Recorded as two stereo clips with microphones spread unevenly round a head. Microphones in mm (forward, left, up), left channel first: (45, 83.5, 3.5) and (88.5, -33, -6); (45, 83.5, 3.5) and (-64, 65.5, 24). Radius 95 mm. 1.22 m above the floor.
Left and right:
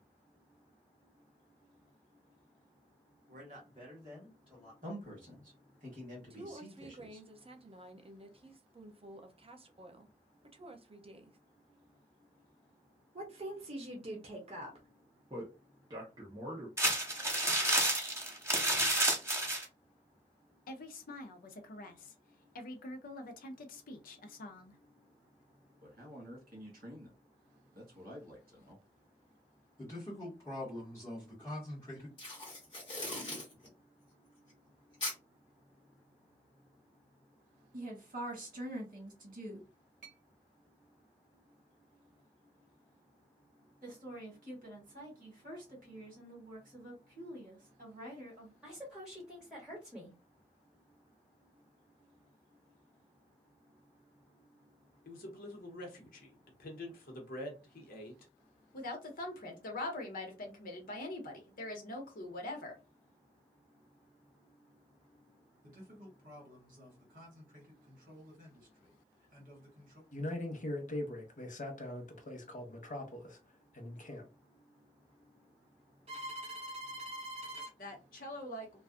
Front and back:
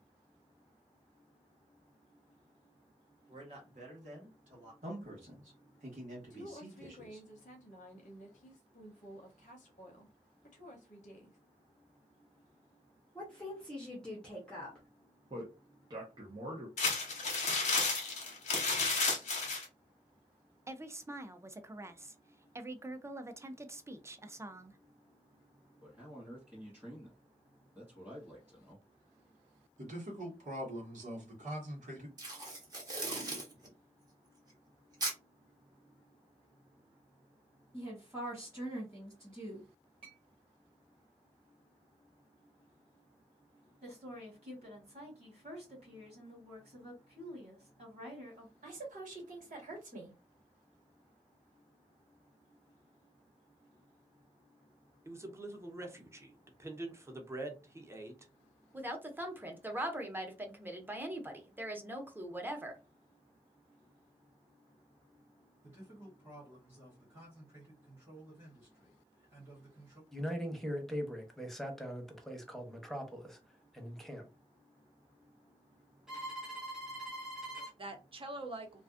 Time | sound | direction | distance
3.3 | a man speaking | 100° right | 0.9 m
4.8 | a man speaking | 120° right | 1.2 m
6.3 | a woman speaking | 25° right | 0.7 m
13.2 | a woman speaking | 65° right | 0.7 m
15.3 | a man speaking | 115° right | 0.6 m
16.8 | crumpling | straight ahead | 1.0 m
20.7 | a woman speaking | 120° left | 0.6 m
25.8 | a man speaking | 90° right | 1.4 m
29.8 | a man speaking | 170° right | 1.5 m
32.2 | tape being pulled | 160° left | 1.1 m
37.7 | a woman speaking | 90° right | 1.5 m
40.0 | a clink | 110° right | 0.5 m
43.8 | a woman speaking | 110° right | 1.3 m
48.6 | a woman speaking | 155° right | 1.4 m
55.0 | a man speaking | 125° left | 0.9 m
58.7 | a woman speaking | 115° left | 0.9 m
65.6 | a man speaking | 90° right | 1.4 m
70.1 | a man speaking | 95° left | 0.9 m
76.1 | a violin | 75° right | 0.7 m
77.8 | a woman speaking | 145° left | 0.8 m